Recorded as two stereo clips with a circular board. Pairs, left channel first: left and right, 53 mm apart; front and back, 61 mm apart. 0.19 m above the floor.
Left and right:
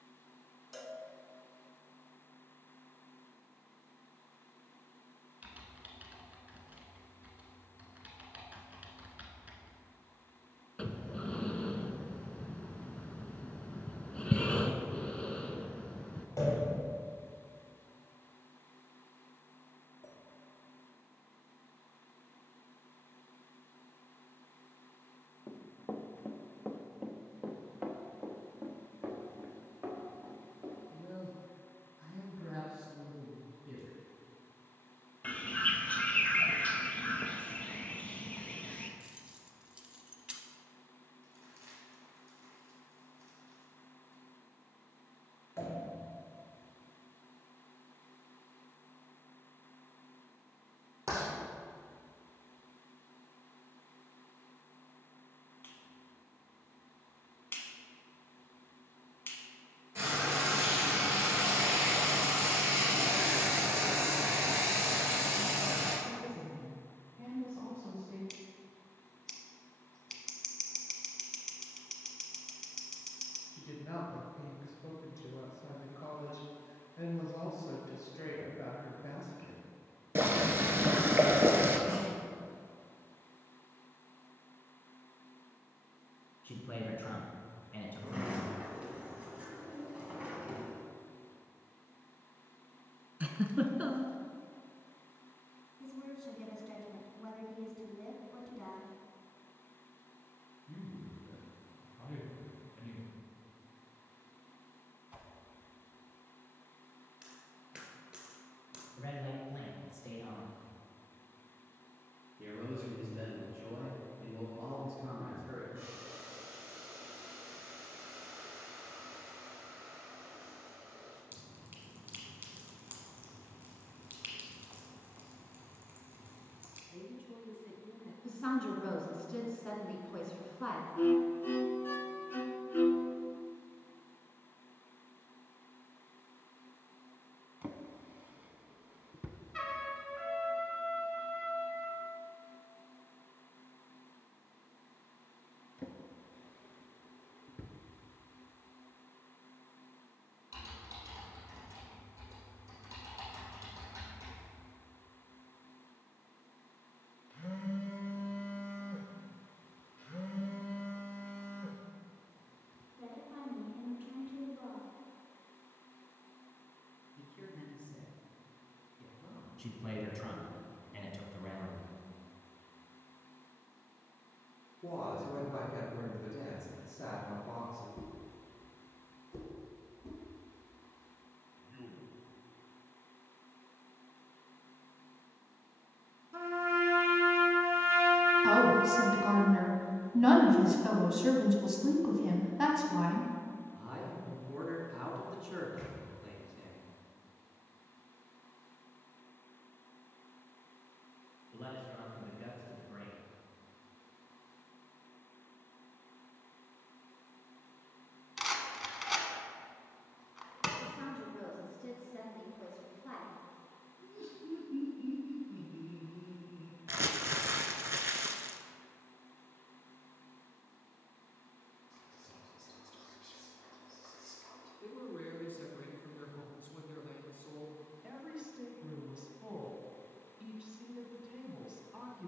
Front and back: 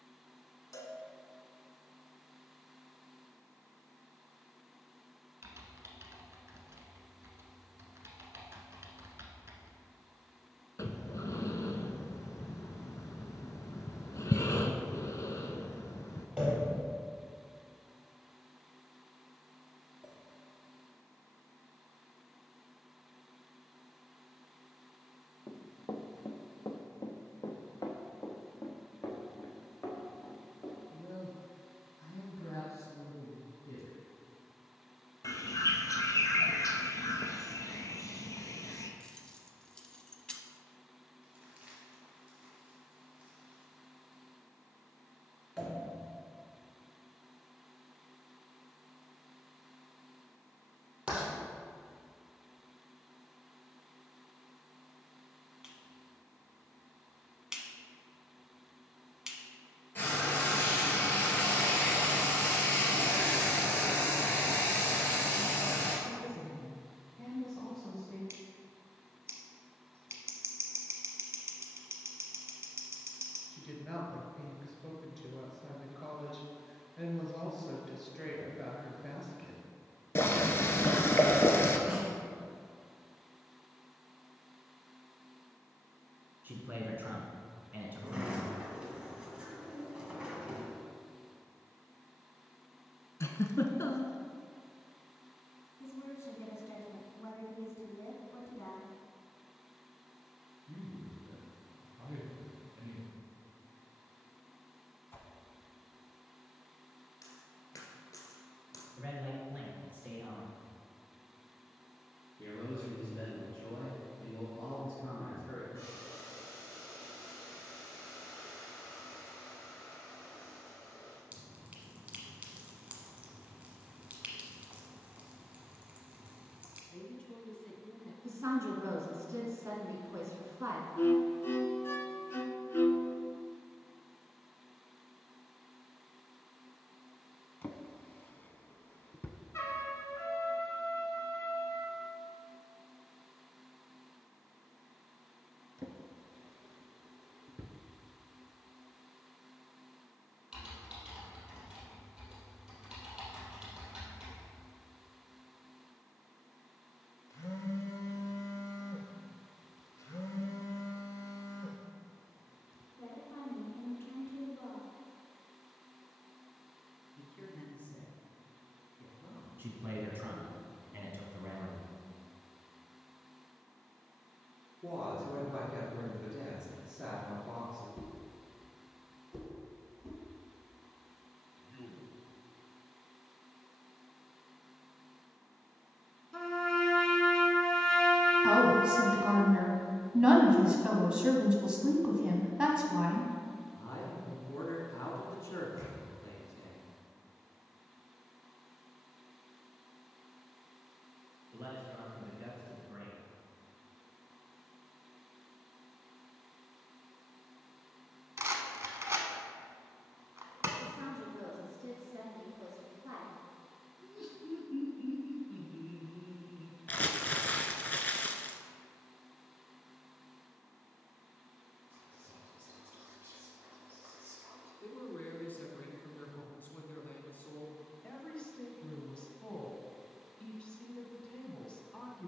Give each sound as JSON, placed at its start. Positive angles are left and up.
{"t": 0.7, "sound": "a cowbell", "azimuth_deg": -5, "distance_m": 1.0}
{"t": 5.4, "sound": "typing on a keyboard", "azimuth_deg": -145, "distance_m": 1.0}
{"t": 10.8, "sound": "breathing", "azimuth_deg": 25, "distance_m": 0.7}
{"t": 16.4, "sound": "a pop", "azimuth_deg": 110, "distance_m": 3.5}
{"t": 20.0, "sound": "a clink", "azimuth_deg": 105, "distance_m": 2.5}
{"t": 25.5, "sound": "running footsteps", "azimuth_deg": 40, "distance_m": 1.0}
{"t": 30.9, "sound": "a man speaking", "azimuth_deg": -20, "distance_m": 2.0}
{"t": 35.2, "sound": "a bird", "azimuth_deg": 25, "distance_m": 0.8}
{"t": 39.0, "sound": "keys jangling", "azimuth_deg": -55, "distance_m": 0.7}
{"t": 41.2, "sound": "crumpling", "azimuth_deg": -110, "distance_m": 3.0}
{"t": 45.6, "sound": "a pop", "azimuth_deg": 90, "distance_m": 1.8}
{"t": 51.1, "sound": "writing", "azimuth_deg": -105, "distance_m": 3.0}
{"t": 55.6, "sound": "a clap", "azimuth_deg": 105, "distance_m": 1.0}
{"t": 60.0, "sound": "frying", "azimuth_deg": -55, "distance_m": 2.0}
{"t": 66.0, "sound": "a woman speaking", "azimuth_deg": -80, "distance_m": 1.6}
{"t": 68.3, "sound": "scissors", "azimuth_deg": 170, "distance_m": 1.0}
{"t": 73.5, "sound": "a woman speaking", "azimuth_deg": 90, "distance_m": 2.5}
{"t": 80.2, "sound": "boiling", "azimuth_deg": -45, "distance_m": 0.8}
{"t": 81.9, "sound": "a snare drum", "azimuth_deg": -105, "distance_m": 2.5}
{"t": 86.4, "sound": "a man speaking", "azimuth_deg": 130, "distance_m": 1.7}
{"t": 87.9, "sound": "a sliding door", "azimuth_deg": -125, "distance_m": 1.6}
{"t": 93.2, "sound": "a giggle", "azimuth_deg": -30, "distance_m": 0.7}
{"t": 95.8, "sound": "a woman speaking", "azimuth_deg": 10, "distance_m": 1.9}
{"t": 100.7, "sound": "a man speaking", "azimuth_deg": 145, "distance_m": 2.0}
{"t": 105.1, "sound": "a whoosh", "azimuth_deg": -35, "distance_m": 1.1}
{"t": 107.2, "sound": "a dropped coin", "azimuth_deg": -20, "distance_m": 1.8}
{"t": 109.0, "sound": "a man speaking", "azimuth_deg": 120, "distance_m": 3.0}
{"t": 112.4, "sound": "a man speaking", "azimuth_deg": -70, "distance_m": 3.5}
{"t": 115.7, "sound": "boiling", "azimuth_deg": -45, "distance_m": 3.0}
{"t": 121.3, "sound": "dripping", "azimuth_deg": -120, "distance_m": 1.1}
{"t": 126.9, "sound": "a woman speaking", "azimuth_deg": -60, "distance_m": 1.4}
{"t": 128.2, "sound": "a woman speaking", "azimuth_deg": 160, "distance_m": 1.7}
{"t": 131.0, "sound": "a violin", "azimuth_deg": 45, "distance_m": 0.5}
{"t": 137.6, "sound": "a drawer", "azimuth_deg": -45, "distance_m": 0.5}
{"t": 139.5, "sound": "a trumpet", "azimuth_deg": 15, "distance_m": 1.6}
{"t": 145.8, "sound": "a drawer", "azimuth_deg": 150, "distance_m": 0.9}
{"t": 150.5, "sound": "typing on a keyboard", "azimuth_deg": -100, "distance_m": 3.5}
{"t": 157.3, "sound": "a phone buzzing", "azimuth_deg": 30, "distance_m": 1.2}
{"t": 163.0, "sound": "a woman speaking", "azimuth_deg": -40, "distance_m": 2.5}
{"t": 167.2, "sound": "a man speaking", "azimuth_deg": 50, "distance_m": 1.6}
{"t": 169.6, "sound": "a man speaking", "azimuth_deg": 175, "distance_m": 1.6}
{"t": 174.8, "sound": "a woman speaking", "azimuth_deg": 105, "distance_m": 2.5}
{"t": 178.0, "sound": "a whoosh", "azimuth_deg": 90, "distance_m": 3.0}
{"t": 181.6, "sound": "a man speaking", "azimuth_deg": -45, "distance_m": 1.2}
{"t": 186.3, "sound": "a trumpet", "azimuth_deg": -75, "distance_m": 1.1}
{"t": 188.4, "sound": "a woman speaking", "azimuth_deg": -150, "distance_m": 1.0}
{"t": 193.8, "sound": "a man speaking", "azimuth_deg": -25, "distance_m": 1.7}
{"t": 195.7, "sound": "a microwave", "azimuth_deg": 170, "distance_m": 2.0}
{"t": 201.5, "sound": "a man speaking", "azimuth_deg": 140, "distance_m": 3.0}
{"t": 208.4, "sound": "a rattle", "azimuth_deg": 180, "distance_m": 0.8}
{"t": 210.8, "sound": "a woman speaking", "azimuth_deg": 160, "distance_m": 3.0}
{"t": 214.0, "sound": "laughter", "azimuth_deg": -95, "distance_m": 2.5}
{"t": 216.9, "sound": "crumpling", "azimuth_deg": -60, "distance_m": 0.6}
{"t": 221.9, "sound": "whispering", "azimuth_deg": 165, "distance_m": 1.2}
{"t": 224.8, "sound": "a man speaking", "azimuth_deg": 50, "distance_m": 1.4}
{"t": 228.0, "sound": "a woman speaking", "azimuth_deg": -45, "distance_m": 1.2}